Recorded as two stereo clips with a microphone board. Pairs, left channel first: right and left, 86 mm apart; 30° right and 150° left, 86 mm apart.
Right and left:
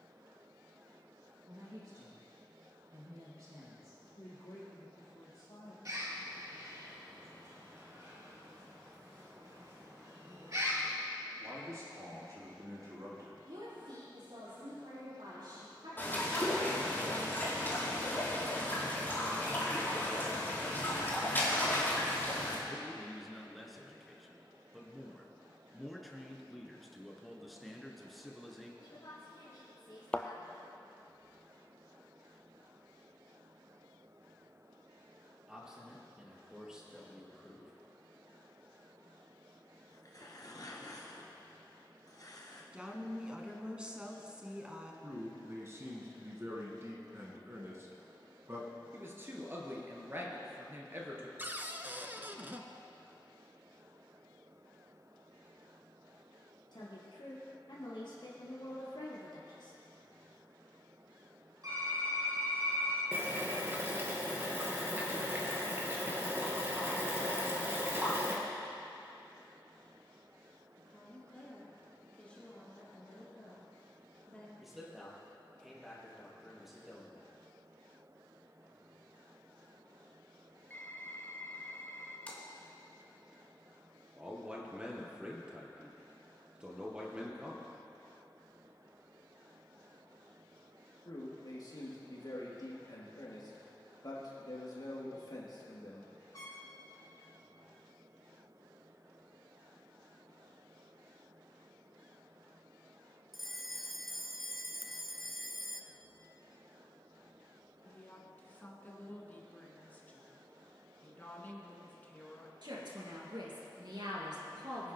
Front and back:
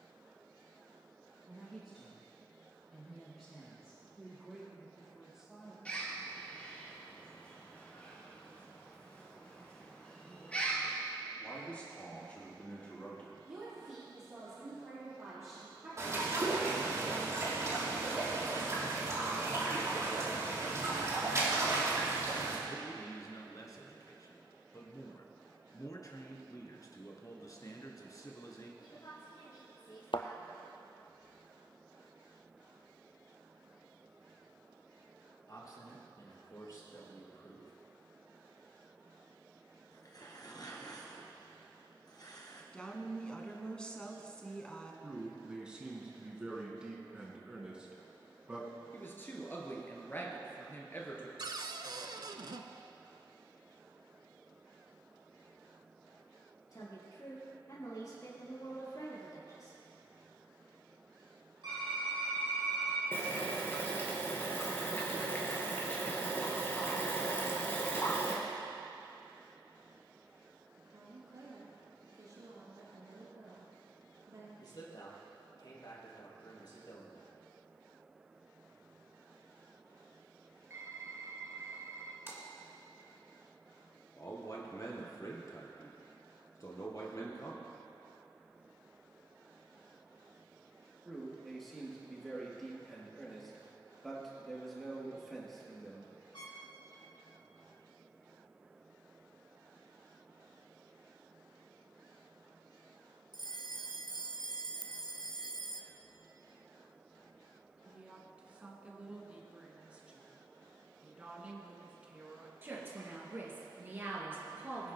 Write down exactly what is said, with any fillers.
We're not used to it, and he understands. We greatly prefer silence. Why this call should have been interrupted? Your feet, as well as any part of your body, should have but more, more trained leaders to uphold the standards of civilization. Obstinate in a course that we approve. Down in the uttermost south sea I... True, they seemed to be very deep and earnest, but... It was too ugly and ragged for him ever to... Tell you the truth, I'm the least bit in the world afraid of the Duchess. He slipped out, came back to the doctor, and sit down. All white men afraid type people. So no white men come. True, they seemed to be very deep and earnest, but there was no offense in them. He ought to sunk a little deeper in his journey. A dawning moon of terror. Jerks were now brisk, and the hours called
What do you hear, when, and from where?
1.5 s a woman speaking: 60° left, 3 m
4.2 s a woman speaking: 125° right, 5 m
5.8 s a bird: 45° left, 2.5 m
11.4 s a man speaking: 45° left, 5 m
13.5 s a woman speaking: 90° left, 5 m
16.0 s a bird: 155° right, 4.5 m
22.7 s a man speaking: straight ahead, 1.8 m
28.8 s a woman speaking: 60° right, 3 m
30.1 s a thud: 15° right, 0.7 m
35.5 s a man speaking: 10° left, 3 m
39.9 s tearing paper: 60° right, 1.7 m
42.7 s a woman speaking: 30° left, 1.3 m
45.0 s a man speaking: 80° left, 1.8 m
48.9 s a man speaking: 30° left, 2 m
51.4 s a cupboard door: 150° left, 0.7 m
56.7 s a woman speaking: 75° right, 3 m
61.6 s typing on a keyboard: 125° left, 4 m
63.1 s boiling: 30° left, 2.5 m
70.8 s a woman speaking: 165° right, 3.5 m
74.6 s a man speaking: straight ahead, 3.5 m
80.7 s typing on a keyboard: 155° right, 1.4 m
82.3 s a splash: 155° right, 2.5 m
84.2 s a man speaking: 15° left, 2.5 m
91.0 s a man speaking: 115° right, 3.5 m
96.3 s a trumpet: 45° right, 4 m
103.3 s a bell: straight ahead, 0.9 m
104.8 s a ringtone: 155° left, 0.6 m
107.8 s a woman speaking: 145° right, 2 m
112.6 s a woman speaking: 90° left, 2.5 m